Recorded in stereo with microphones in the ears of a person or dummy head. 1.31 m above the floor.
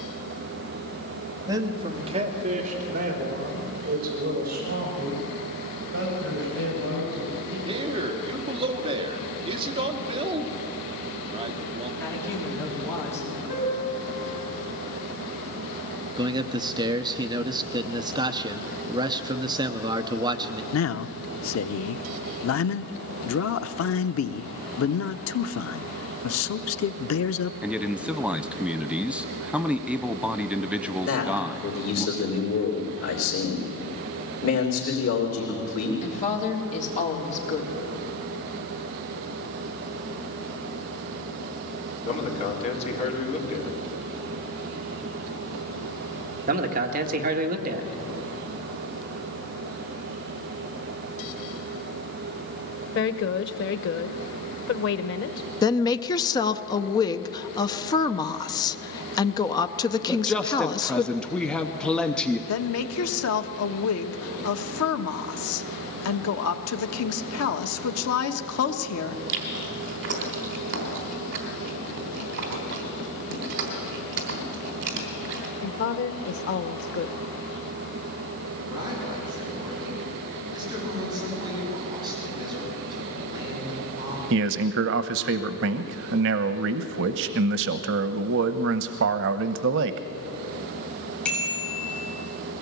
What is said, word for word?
Then from catfish to mackerel, it's a little swampy. I don't understand why. There, you're below there. Is it on film? Right, well, I can't even know who was. Going up the stairs, he noticed that Nastasya rushed from the samovar to watching it. Now, said he, Lyman, draw a fine bee, but not too fine. A soap stick bears up. And yet in civilized communities, how many able-bodied individuals now, die? For the use of the new world, I sing. Man's physiology complete. And Father is always good. Some of the contents he hardly looked at. Some of the contents he hardly looked at. Very good, very good. But wait a minute. Then make yourself a wig of fur moss and go up to the king's but just palace. Just at present, with... we have plenty. Then make yourself a wig of fur moss and go up to the king's palace, which lies close here. And Father is always good. Right, Mister He has anchored off his favorite bank, a narrow reef which, in the shelter of the wood, runs far out into the lake.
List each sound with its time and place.
1.5 s a man speaking: 15° right (ahead or behind), 1.9 m; by 7.5 s 55° right (ahead or behind), 8.5 m
7.7 s a man speaking: 25° right (ahead or behind), 2.5 m
12.0 s a man speaking: 20° left (ahead or behind), 4 m
13.5 s a piano: 45° left (ahead or behind), 8.5 m
16.2 s a man speaking: 15° right (ahead or behind), 0.8 m
20.7 s a man speaking: 65° left (ahead or behind), 0.8 m
27.6 s a man speaking: 5° right (ahead or behind), 0.7 m
31.1 s a man speaking: 85° left, 3 m
36.0 s a woman speaking: 45° left (ahead or behind), 3.5 m
42.0 s a man speaking: 40° left (ahead or behind), 4 m
46.5 s a man speaking: 45° right (ahead or behind), 1.7 m
53.0 s a woman speaking: 55° left (ahead or behind), 1.1 m
55.6 s a woman speaking: 25° left (ahead or behind), 0.8 m
60.1 s a man speaking: 10° left (ahead or behind), 0.7 m
62.5 s a woman speaking: 90° left, 1.2 m
69.3 s chewing: 65° right (ahead or behind), 3.5 m
75.6 s a woman speaking: 55° left (ahead or behind), 0.9 m
78.7 s a man speaking: 20° right (ahead or behind), 10 m
84.3 s a man speaking: 75° right (ahead or behind), 0.7 m
91.2 s a bicycle bell: 10° left (ahead or behind), 6.5 m